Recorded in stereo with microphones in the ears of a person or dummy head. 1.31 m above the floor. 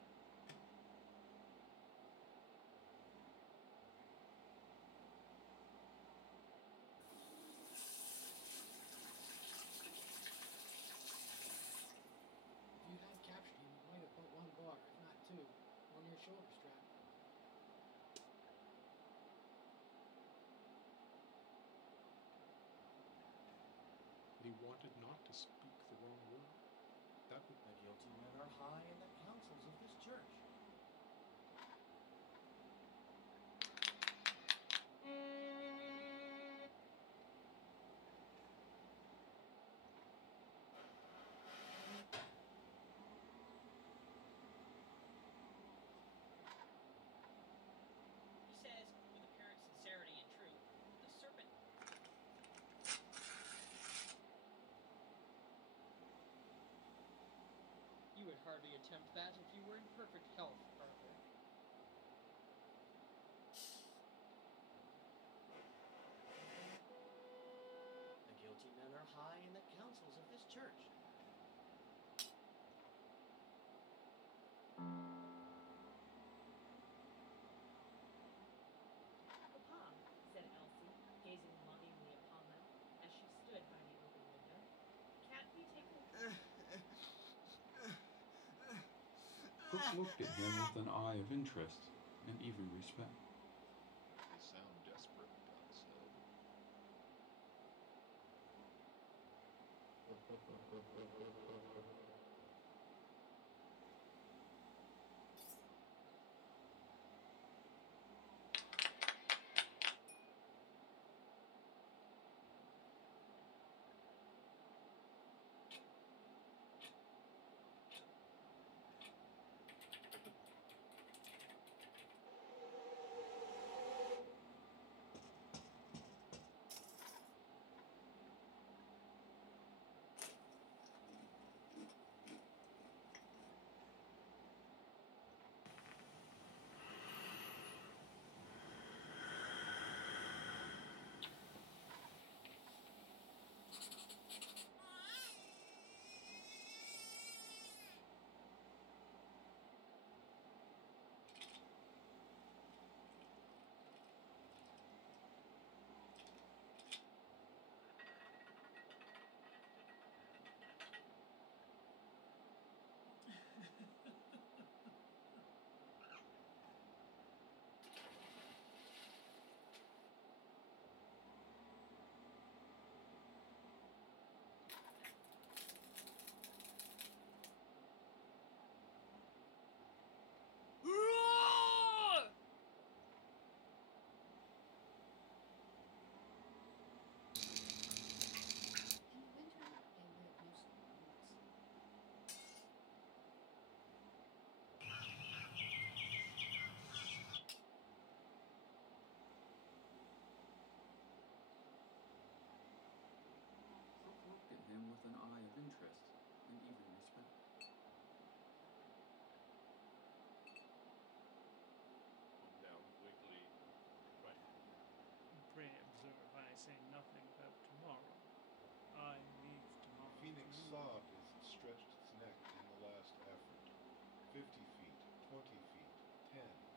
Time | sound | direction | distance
0.5 | a microwave | 50° left (ahead or behind) | 0.6 m
7.0 | a running tap | 20° left (ahead or behind) | 1.4 m
12.8 | a man speaking | 20° left (ahead or behind) | 1.4 m
18.2 | a snare drum | 30° right (ahead or behind) | 0.5 m
24.4 | a man speaking | 55° left (ahead or behind) | 0.8 m
27.6 | a man speaking | 30° left (ahead or behind) | 1.5 m
33.6 | a clap | 55° left (ahead or behind) | 0.6 m
35.0 | a violin | 30° left (ahead or behind) | 0.5 m
40.7 | a blender | 30° left (ahead or behind) | 1.9 m
42.1 | a gunshot | 15° left (ahead or behind) | 2 m
48.5 | a man speaking | 5° left (ahead or behind) | 3 m
51.8 | tearing paper | 60° right (ahead or behind) | 0.6 m
58.1 | a woman speaking | 25° right (ahead or behind) | 0.9 m
63.5 | a hiss | 75° left (ahead or behind) | 0.9 m
65.5 | a blender | 35° left (ahead or behind) | 1.1 m
66.9 | a flute | 5° left (ahead or behind) | 1.5 m
68.2 | a man speaking | centre (ahead or behind) | 1.9 m
72.2 | breaking glass | 50° right (ahead or behind) | 1.3 m
74.8 | a piano | 35° left (ahead or behind) | 1.1 m
79.5 | a woman speaking | 30° left (ahead or behind) | 1.9 m
86.1 | crying | 15° left (ahead or behind) | 0.5 m
89.7 | a man speaking | 35° left (ahead or behind) | 1.3 m
94.3 | a man speaking | 50° right (ahead or behind) | 1.0 m
100.1 | laughter | 50° right (ahead or behind) | 0.9 m
105.4 | cutlery clinking | 20° left (ahead or behind) | 2.5 m
108.5 | a clap | 40° left (ahead or behind) | 0.8 m
110.1 | a bell | 15° left (ahead or behind) | 0.9 m
115.7 | ticking | 10° left (ahead or behind) | 3 m
119.7 | typing on a keyboard | 25° left (ahead or behind) | 1.9 m
122.3 | a whoosh | 50° right (ahead or behind) | 1.0 m
125.1 | knocking | 45° left (ahead or behind) | 1.5 m
126.7 | a splash | 35° right (ahead or behind) | 3 m
130.2 | chewing | 60° left (ahead or behind) | 1.3 m
135.7 | breathing | 50° left (ahead or behind) | 0.9 m
141.2 | writing | 30° left (ahead or behind) | 0.9 m
144.8 | a baby crying | 10° left (ahead or behind) | 3 m
151.3 | a rattle | 45° right (ahead or behind) | 1.0 m
157.8 | a rattle | 5° right (ahead or behind) | 0.6 m
163.1 | a giggle | 40° left (ahead or behind) | 1.4 m
166.0 | a bird | 30° right (ahead or behind) | 1.8 m
167.8 | a splash | centre (ahead or behind) | 1.8 m
174.7 | a crack | 5° left (ahead or behind) | 1.5 m
180.8 | a shout | 35° left (ahead or behind) | 0.5 m
187.3 | dripping | 50° right (ahead or behind) | 0.5 m
189.1 | a woman speaking | 60° right (ahead or behind) | 1.6 m
192.3 | dishes clattering | 65° left (ahead or behind) | 1.5 m
194.8 | a bird | 75° left (ahead or behind) | 0.7 m
197.5 | breaking glass | 35° left (ahead or behind) | 1.8 m
204.0 | a man speaking | 65° left (ahead or behind) | 1.5 m
207.6 | a clink | 40° left (ahead or behind) | 0.8 m
212.4 | a man speaking | 30° right (ahead or behind) | 2 m
215.3 | a woman speaking | 60° right (ahead or behind) | 0.7 m
220.0 | a man speaking | 40° right (ahead or behind) | 3 m